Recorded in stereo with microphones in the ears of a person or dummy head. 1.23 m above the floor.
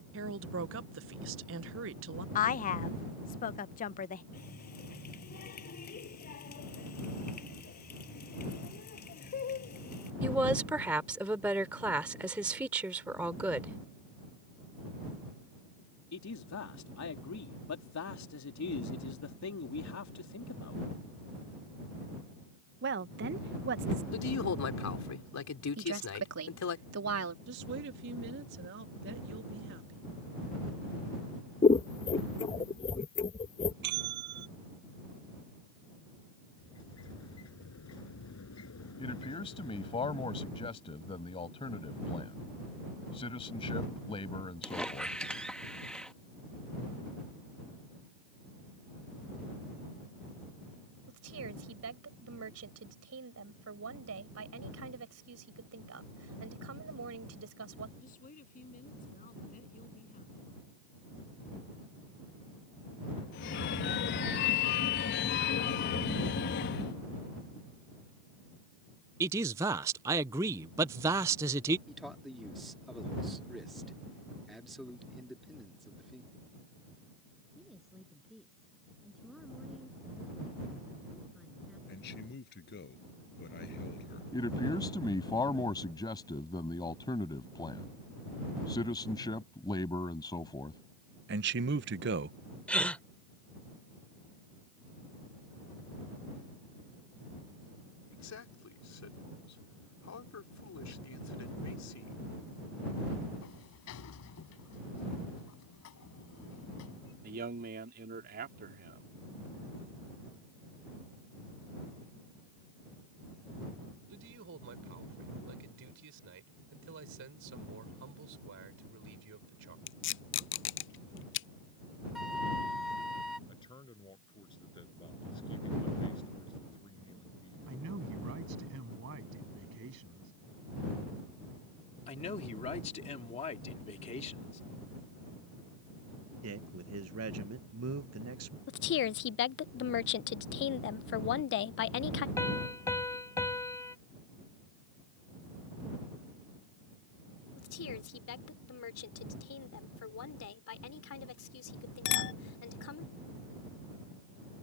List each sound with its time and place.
0.1 s a woman speaking: 65° right (ahead or behind)
2.4 s a woman speaking: 35° left (ahead or behind)
4.3 s a running tap: 35° left (ahead or behind)
10.2 s a woman speaking: 10° right (ahead or behind)
16.1 s a man speaking: 70° left (ahead or behind)
22.8 s a woman speaking: 55° right (ahead or behind)
24.1 s a man speaking: 75° left (ahead or behind)
25.8 s a woman speaking: 75° right (ahead or behind)
27.5 s a woman speaking: 70° right (ahead or behind)
31.6 s scissors: 30° left (ahead or behind)
33.8 s a bell: 55° right (ahead or behind)
36.6 s a sliding door: 70° left (ahead or behind)
39.0 s a man speaking: 20° left (ahead or behind)
44.6 s a squeak: 5° left (ahead or behind)
51.1 s a woman speaking: 70° right (ahead or behind)
58.0 s a woman speaking: 50° left (ahead or behind)
63.3 s a phone ringing: 35° left (ahead or behind)
69.2 s a man speaking: 15° right (ahead or behind)
71.9 s a man speaking: centre (ahead or behind)
77.5 s a woman speaking: 5° right (ahead or behind)
81.9 s a man speaking: 60° left (ahead or behind)
84.3 s a man speaking: 25° left (ahead or behind)
91.3 s a man speaking: 50° right (ahead or behind)
92.7 s a gasp: 5° left (ahead or behind)
98.1 s a man speaking: 70° left (ahead or behind)
103.4 s a sliding door: 80° left
107.2 s a man speaking: 45° right (ahead or behind)
114.1 s a man speaking: 75° right (ahead or behind)
119.9 s tape being pulled: 50° left (ahead or behind)
122.2 s a flute: centre (ahead or behind)
123.5 s a man speaking: 20° left (ahead or behind)
127.7 s a man speaking: 75° right (ahead or behind)
132.1 s a man speaking: 35° left (ahead or behind)
136.4 s a man speaking: 75° right (ahead or behind)
138.7 s a woman speaking: 65° left (ahead or behind)
142.4 s a piano: 15° left (ahead or behind)
147.6 s a woman speaking: 85° left
152.1 s a clink: 50° left (ahead or behind)